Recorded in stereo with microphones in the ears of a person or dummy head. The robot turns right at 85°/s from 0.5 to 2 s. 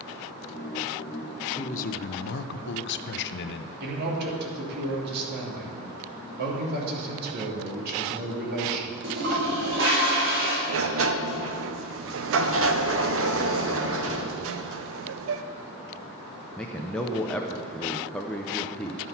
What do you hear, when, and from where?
1.6 s a man speaking: 25° left, 0.6 m; by 3.7 s 60° left, 0.6 m
3.8 s a man speaking: 60° right (ahead or behind), 2.5 m
9.0 s a toilet flushing: 60° right (ahead or behind), 1.6 m
10.7 s a sliding door: 65° right (ahead or behind), 0.5 m
16.6 s a man speaking: 10° left (ahead or behind), 0.5 m